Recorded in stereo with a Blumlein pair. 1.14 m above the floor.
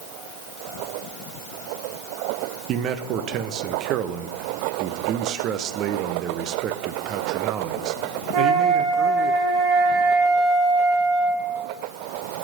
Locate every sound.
2.7 s a man speaking: 35° right, 0.7 m
8.3 s a flute: 35° right, 2 m